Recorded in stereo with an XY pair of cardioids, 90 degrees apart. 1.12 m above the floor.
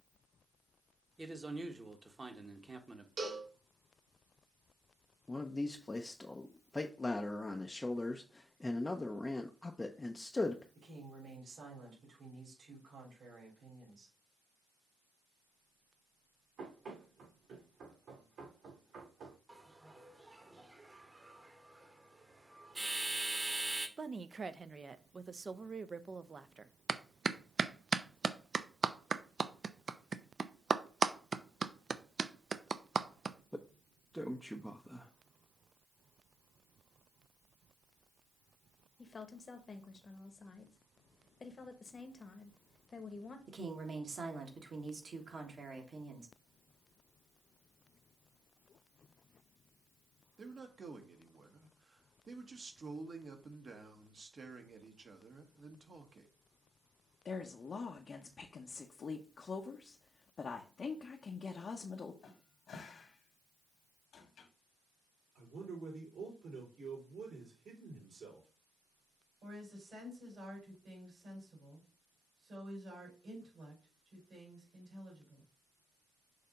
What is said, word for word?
It is unusual to find an encampment of... One of these placed a light ladder on his shoulders, and another ran up it and stood. The king remained silent between these two contrary opinions. Funny, cried Henriette, with a silvery ripple of laughter. But don't you bother. He felt himself vanquished on all sides, but he felt at the same time that what he wanted... The king remained silent between these two contrary opinions. They were not going anywhere. They were just strolling up and down, staring at each other, and talking. There is a law against picking six-leaf clovers, but I think I can get Ozma to... I wonder where the old Pinocchio of wood has hidden himself. For as the senses are to things sensible, so is our intellect to things intelligible.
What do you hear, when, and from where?
1.2 s a man speaking: 25° right, 1.2 m
3.2 s a cowbell: 60° right, 3 m
5.3 s a man speaking: 25° left, 0.6 m
10.8 s a woman speaking: 55° right, 3.5 m
16.6 s running footsteps: 65° right, 4 m
19.5 s a bell: 25° right, 1.3 m
24.0 s a woman speaking: 35° right, 0.6 m
26.9 s a clap: 45° right, 0.5 m
33.5 s a man speaking: straight ahead, 0.7 m
39.0 s a woman speaking: 40° left, 1.1 m
43.5 s a woman speaking: 45° right, 1.7 m
50.4 s a man speaking: 45° right, 1.4 m
57.2 s a woman speaking: 50° left, 0.8 m
62.2 s a cupboard door: 65° left, 1.5 m
65.3 s a man speaking: 70° right, 4 m
69.4 s a woman speaking: 65° right, 4 m